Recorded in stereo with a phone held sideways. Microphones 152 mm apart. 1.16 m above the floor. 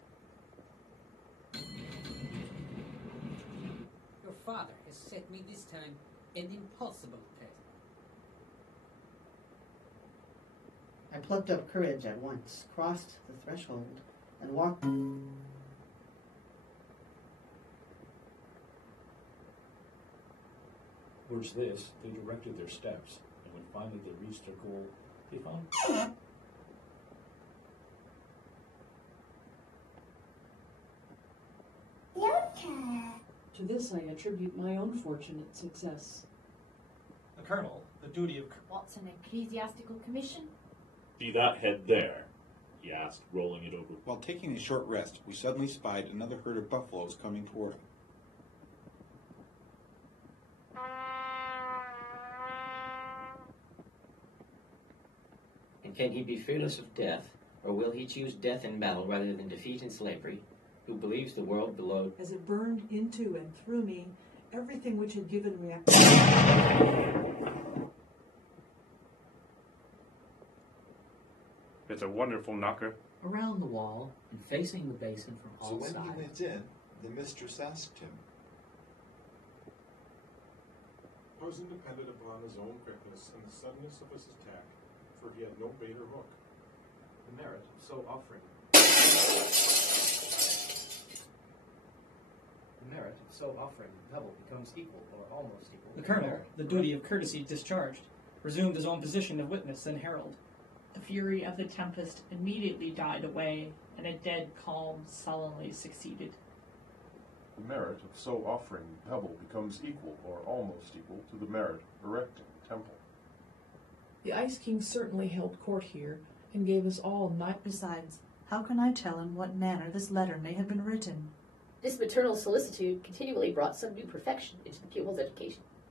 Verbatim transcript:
Your father has set me this time an impossible test. I plucked up courage at once, crossed the threshold, and walked... Towards this, they directed their steps, and when finally they reached their goal, they found... To this I attribute my own fortunate success. The Colonel, the duty of... What's an ecclesiastical commission? See that head there? He asked, rolling it over. While taking a short rest, we suddenly spied another herd of buffaloes coming toward him. And can he be fearless of death, or will he choose death in battle rather than defeat in slavery, who believes the world below? As it burned into and through me, everything which had given reaction... It's a wonderful knocker. Around the wall and facing the basin from all sides. So when sides. He went in, the mistress asked him. Poison depended upon his own quickness and the suddenness of his attack, for he had no bait or hook. The merit of so offering. The merit of so offering the pebble becomes equal or almost equal. The Colonel, the duty of courtesy discharged, resumed his own position of witness and herald. The fury of the tempest immediately died away, and a dead calm sullenly succeeded. The merit of so offering the pebble becomes equal, or almost equal, to the merit of erecting the temple. The Ice King certainly held court here, and gave us all night. Besides, how can I tell in what manner this letter may have been written? This maternal solicitude continually brought some new perfection into the pupil's education.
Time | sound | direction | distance
1.5 | a bell | centre (ahead or behind) | 2 m
4.2 | a man speaking | 30° right (ahead or behind) | 1.0 m
11.1 | a man speaking | 65° left (ahead or behind) | 1.3 m
14.8 | a piano | centre (ahead or behind) | 1.2 m
21.3 | a man speaking | 60° left (ahead or behind) | 1.5 m
25.7 | a cupboard door | 45° left (ahead or behind) | 0.8 m
32.1 | a child speaking | 25° left (ahead or behind) | 1.4 m
33.5 | a woman speaking | 45° right (ahead or behind) | 1.3 m
37.4 | a man speaking | 5° right (ahead or behind) | 1.8 m
38.7 | a woman speaking | 20° right (ahead or behind) | 1.7 m
41.2 | a man speaking | 55° right (ahead or behind) | 0.8 m
44.1 | a man speaking | 55° left (ahead or behind) | 0.6 m
50.8 | a trumpet | 10° left (ahead or behind) | 0.8 m
55.8 | a man speaking | 80° left | 1.0 m
62.2 | a woman speaking | 75° right (ahead or behind) | 1.6 m
65.9 | an explosion | 55° left (ahead or behind) | 0.6 m
71.9 | a man speaking | 5° left (ahead or behind) | 0.6 m
73.2 | a man speaking | 80° left | 1.3 m
75.6 | a man speaking | 60° left (ahead or behind) | 1.3 m
81.4 | a man speaking | 65° left (ahead or behind) | 1.2 m
87.2 | a man speaking | 10° right (ahead or behind) | 1.9 m
88.7 | breaking glass | 65° right (ahead or behind) | 1.2 m
92.8 | a man speaking | 80° left | 1.5 m
96.0 | a man speaking | 70° left (ahead or behind) | 0.8 m
100.9 | a woman speaking | 60° left (ahead or behind) | 0.9 m
107.6 | a man speaking | 15° right (ahead or behind) | 0.8 m
114.2 | a woman speaking | 65° right (ahead or behind) | 1.1 m
117.6 | a woman speaking | 15° left (ahead or behind) | 1.0 m
121.8 | a woman speaking | 15° left (ahead or behind) | 0.8 m